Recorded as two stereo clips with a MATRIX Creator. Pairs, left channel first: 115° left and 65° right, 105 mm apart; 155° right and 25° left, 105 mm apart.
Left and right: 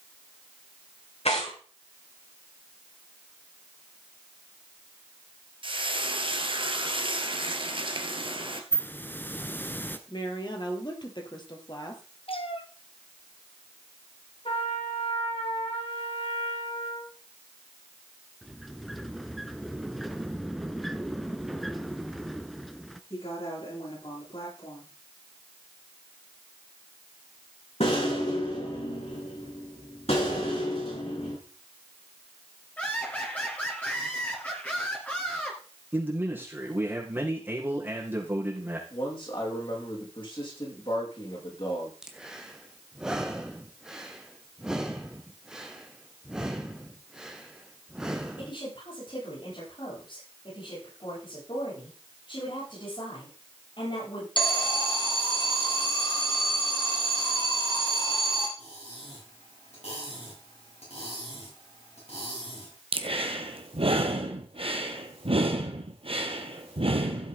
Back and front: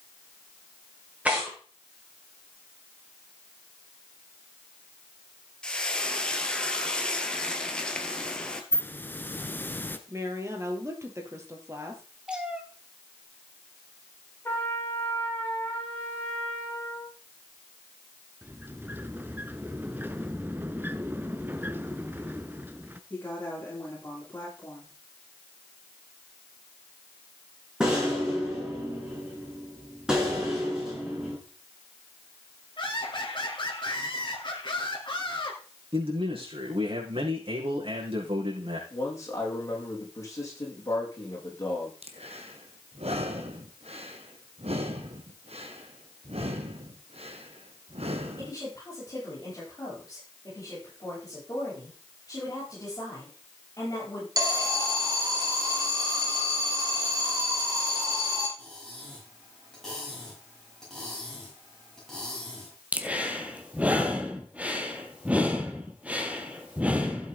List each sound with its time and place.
1.2 s tearing paper: 100° left, 5.5 m
5.6 s frying: 80° right, 1.6 m
8.7 s a hiss: 160° left, 1.0 m
10.1 s a woman speaking: 80° left, 2.5 m
12.3 s a cat meowing: 100° left, 1.5 m
14.4 s a trumpet: 135° left, 3.5 m
18.4 s a sliding door: 20° left, 0.8 m
23.1 s a woman speaking: 130° left, 8 m
27.8 s a rattle: 105° left, 6 m
32.8 s laughter: 175° right, 2.5 m
35.9 s a man speaking: 5° left, 5 m
38.9 s a man speaking: 145° left, 6.5 m
42.0 s breathing: 15° left, 1.5 m
48.4 s a woman speaking: 145° left, 9.5 m
54.4 s an alarm: 75° left, 3.5 m
58.6 s cutlery clinking: 115° left, 9.5 m
62.9 s breathing: 55° right, 1.6 m